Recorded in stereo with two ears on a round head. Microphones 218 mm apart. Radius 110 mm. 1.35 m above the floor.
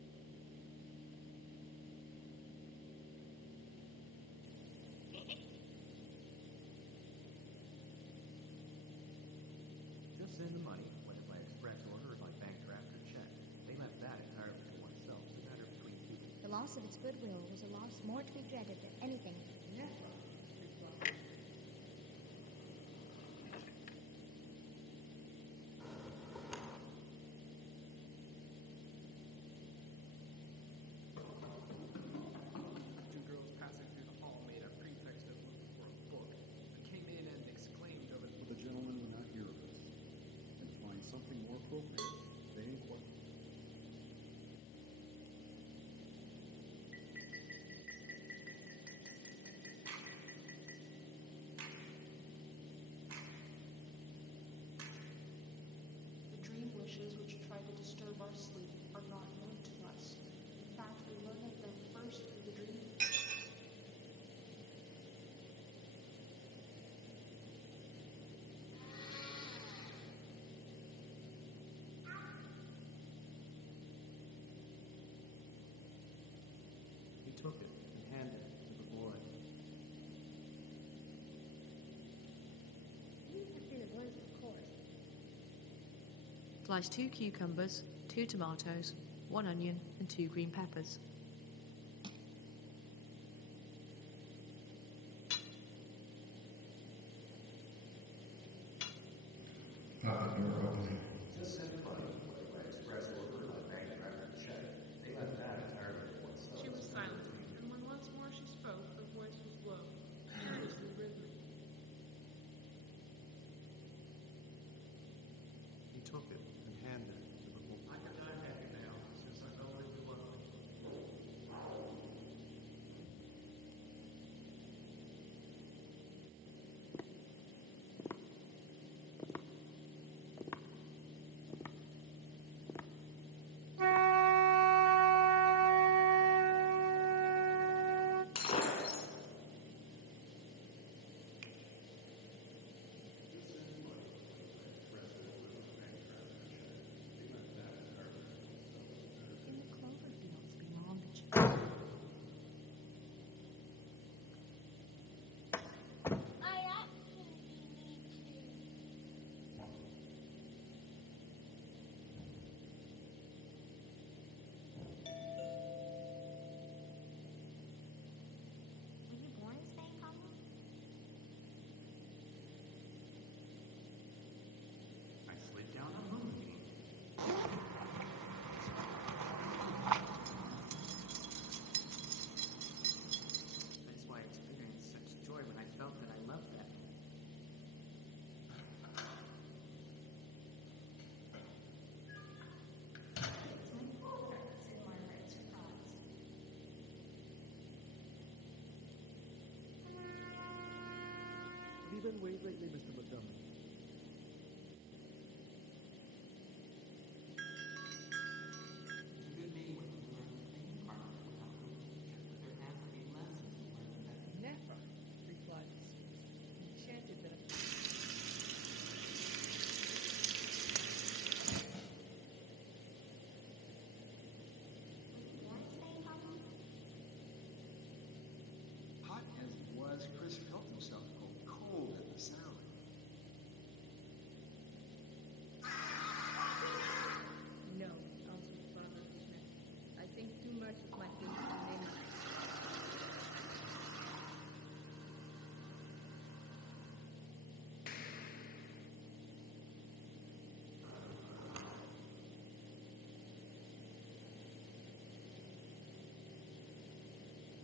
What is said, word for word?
Just send the money, whether by express order or by bank draft or check. They left that entirely to oneself, a matter between two people. The loss of its goodwill was a loss more to be dreaded than anything. Yes, something more appropriate, they inquire. The dream wishes which try to disturb our sleep are not known to us. In fact, we learn of them first through the dream. He took it and handed it to the boy. Slice two cucumbers, two tomatoes, one onion, and two green peppers. Uh, you're opening. Just send money, by express order, by bank draft or check. They left that entirely to oneself. She was silent, and when once more she spoke, her voice was low, curiously rhythmic. He took it and handed it to the boy. I cannot have it now, since I know that you love me. Down a moonbeam. That's why I experienced such joy when I felt that I loved that. It's my father, said Margaret, surprised. Have you been away lately, Mister Montgomery? Hot as it was, Chris felt himself go cold at the sound. No, answered Father Smith. I think too much of my things to name.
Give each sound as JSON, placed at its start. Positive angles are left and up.
{"t": 5.1, "sound": "laughter", "side_deg": 30, "distance_m": 0.9}
{"t": 10.2, "sound": "a man speaking", "side_deg": -70, "distance_m": 1.1}
{"t": 16.4, "sound": "a woman speaking", "side_deg": -35, "distance_m": 0.7}
{"t": 19.6, "sound": "a woman speaking", "side_deg": -40, "distance_m": 3.5}
{"t": 21.0, "sound": "a clunk", "side_deg": 30, "distance_m": 0.6}
{"t": 25.8, "sound": "a bell", "side_deg": 0, "distance_m": 2.5}
{"t": 31.2, "sound": "running footsteps", "side_deg": 50, "distance_m": 9.0}
{"t": 33.1, "sound": "a man speaking", "side_deg": -65, "distance_m": 2.0}
{"t": 38.4, "sound": "a man speaking", "side_deg": -35, "distance_m": 1.5}
{"t": 42.0, "sound": "a cowbell", "side_deg": -55, "distance_m": 1.1}
{"t": 46.9, "sound": "cutlery clinking", "side_deg": -5, "distance_m": 3.0}
{"t": 49.9, "sound": "a crack", "side_deg": -60, "distance_m": 5.0}
{"t": 56.3, "sound": "a woman speaking", "side_deg": 0, "distance_m": 4.0}
{"t": 63.0, "sound": "dishes clattering", "side_deg": -30, "distance_m": 0.9}
{"t": 68.7, "sound": "a blender", "side_deg": 20, "distance_m": 4.5}
{"t": 72.0, "sound": "a child speaking", "side_deg": -65, "distance_m": 6.0}
{"t": 77.2, "sound": "a man speaking", "side_deg": 70, "distance_m": 1.4}
{"t": 83.3, "sound": "a woman speaking", "side_deg": 30, "distance_m": 1.6}
{"t": 86.7, "sound": "a woman speaking", "side_deg": 55, "distance_m": 0.7}
{"t": 92.0, "sound": "crushing", "side_deg": -20, "distance_m": 0.8}
{"t": 95.3, "sound": "hammering", "side_deg": 55, "distance_m": 1.1}
{"t": 99.3, "sound": "a sliding door", "side_deg": -35, "distance_m": 6.0}
{"t": 101.3, "sound": "a man speaking", "side_deg": 15, "distance_m": 9.5}
{"t": 106.6, "sound": "a woman speaking", "side_deg": -50, "distance_m": 2.0}
{"t": 110.3, "sound": "a gasp", "side_deg": 20, "distance_m": 8.0}
{"t": 115.9, "sound": "a man speaking", "side_deg": 70, "distance_m": 1.5}
{"t": 117.9, "sound": "a man speaking", "side_deg": -60, "distance_m": 7.0}
{"t": 120.7, "sound": "a whoosh", "side_deg": -70, "distance_m": 6.0}
{"t": 126.9, "sound": "tapping", "side_deg": 10, "distance_m": 0.7}
{"t": 133.8, "sound": "a flute", "side_deg": -65, "distance_m": 0.5}
{"t": 138.3, "sound": "breaking glass", "side_deg": 25, "distance_m": 3.5}
{"t": 141.4, "sound": "a finger snap", "side_deg": -85, "distance_m": 2.5}
{"t": 143.3, "sound": "a man speaking", "side_deg": 40, "distance_m": 3.5}
{"t": 149.5, "sound": "a woman speaking", "side_deg": -55, "distance_m": 1.2}
{"t": 151.3, "sound": "a door slam", "side_deg": 10, "distance_m": 1.1}
{"t": 156.4, "sound": "a child speaking", "side_deg": 20, "distance_m": 0.5}
{"t": 159.6, "sound": "a thud", "side_deg": 0, "distance_m": 3.5}
{"t": 165.1, "sound": "a doorbell", "side_deg": 25, "distance_m": 4.5}
{"t": 169.1, "sound": "a woman speaking", "side_deg": 70, "distance_m": 1.5}
{"t": 175.3, "sound": "a man speaking", "side_deg": -80, "distance_m": 4.0}
{"t": 177.2, "sound": "a zipper", "side_deg": -80, "distance_m": 0.9}
{"t": 183.9, "sound": "a man speaking", "side_deg": 65, "distance_m": 1.9}
{"t": 188.5, "sound": "a dog barking", "side_deg": 55, "distance_m": 3.5}
{"t": 193.4, "sound": "a woman speaking", "side_deg": 80, "distance_m": 10.0}
{"t": 199.8, "sound": "a trumpet", "side_deg": -40, "distance_m": 4.0}
{"t": 201.8, "sound": "a man speaking", "side_deg": -30, "distance_m": 0.5}
{"t": 207.4, "sound": "a doorbell", "side_deg": -50, "distance_m": 0.9}
{"t": 209.1, "sound": "a man speaking", "side_deg": -5, "distance_m": 9.5}
{"t": 214.2, "sound": "a woman speaking", "side_deg": -40, "distance_m": 1.1}
{"t": 217.5, "sound": "frying", "side_deg": -60, "distance_m": 1.4}
{"t": 221.7, "sound": "a snare drum", "side_deg": 0, "distance_m": 2.5}
{"t": 225.1, "sound": "a woman speaking", "side_deg": 85, "distance_m": 5.5}
{"t": 229.0, "sound": "a man speaking", "side_deg": 85, "distance_m": 3.0}
{"t": 235.6, "sound": "a scream", "side_deg": 70, "distance_m": 4.5}
{"t": 237.7, "sound": "a woman speaking", "side_deg": -40, "distance_m": 1.4}
{"t": 240.9, "sound": "a toilet flushing", "side_deg": -65, "distance_m": 6.5}
{"t": 247.9, "sound": "an explosion", "side_deg": 40, "distance_m": 0.7}
{"t": 250.8, "sound": "a bell", "side_deg": -75, "distance_m": 4.0}